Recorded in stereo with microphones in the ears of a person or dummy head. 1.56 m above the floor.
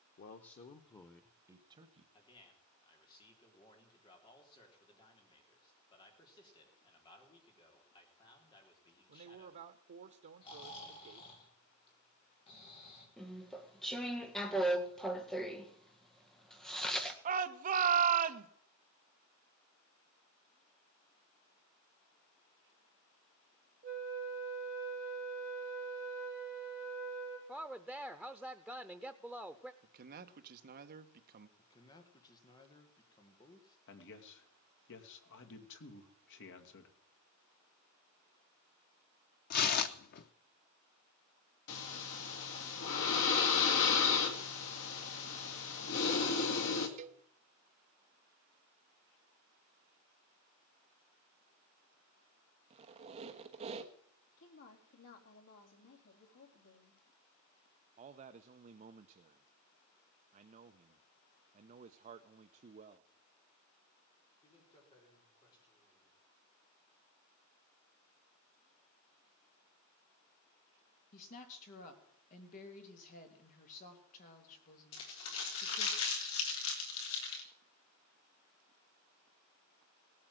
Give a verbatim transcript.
While so employed in Turkey. Again, I received a warning to drop all search for the diamond makers, but I persisted, and about a week ago, I found I was being When shadowed. They were about four stone throws from the gate. Chewing Apple, part three. Advance! Forward there! How's that gun? And get below, quick! Can that which is neither become... Can that which is neither become both? And yes, yes, I did too, she answered. King Mark could not by the laws of knighthood withhold the boon. All that is only momentary. I know him. I know his heart only too well. He looked up at him questioningly. He snatched her up and buried his head in her soft, childish bosom. He kissed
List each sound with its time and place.
0.2 s a man speaking: 45° left (ahead or behind), 1.0 m; by 2.0 s 40° right (ahead or behind), 0.9 m
2.1 s a man speaking: 30° left (ahead or behind), 3.5 m
9.1 s a man speaking: 55° right (ahead or behind), 0.8 m
10.4 s snoring: 35° left (ahead or behind), 4.5 m
13.2 s chewing: 5° left (ahead or behind), 1.4 m
17.2 s a shout: 40° right (ahead or behind), 1.3 m
23.8 s a flute: 40° right (ahead or behind), 3.5 m
27.5 s a woman speaking: centre (ahead or behind), 0.6 m
29.8 s a man speaking: 45° right (ahead or behind), 1.3 m
31.6 s a man speaking: 25° left (ahead or behind), 1.6 m
33.9 s a man speaking: 70° left (ahead or behind), 2 m
39.5 s tearing paper: 45° left (ahead or behind), 0.7 m
41.7 s breathing: 75° left (ahead or behind), 2 m
47.0 s a cowbell: 35° right (ahead or behind), 0.6 m
52.7 s a squeak: 30° right (ahead or behind), 1.1 m
54.4 s a woman speaking: 80° left, 3 m
58.0 s a man speaking: 35° right (ahead or behind), 0.7 m
64.4 s a man speaking: 25° left (ahead or behind), 6 m
71.1 s a woman speaking: 45° left (ahead or behind), 3 m
74.9 s crumpling: 85° left, 3.5 m